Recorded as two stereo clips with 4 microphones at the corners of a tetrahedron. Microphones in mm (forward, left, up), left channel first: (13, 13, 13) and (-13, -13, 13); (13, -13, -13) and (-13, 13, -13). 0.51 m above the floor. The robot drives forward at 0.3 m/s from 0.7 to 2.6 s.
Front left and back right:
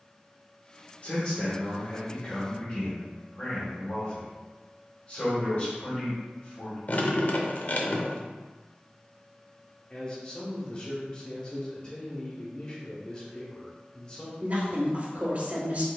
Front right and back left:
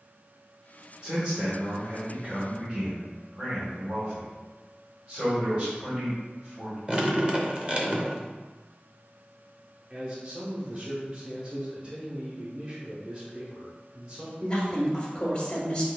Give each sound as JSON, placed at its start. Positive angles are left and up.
{"t": 1.0, "sound": "a man speaking", "azimuth_deg": 65, "distance_m": 1.8}
{"t": 6.9, "sound": "dripping", "azimuth_deg": 75, "distance_m": 0.7}
{"t": 9.9, "sound": "a man speaking", "azimuth_deg": 95, "distance_m": 1.0}
{"t": 14.4, "sound": "a woman speaking", "azimuth_deg": -110, "distance_m": 1.6}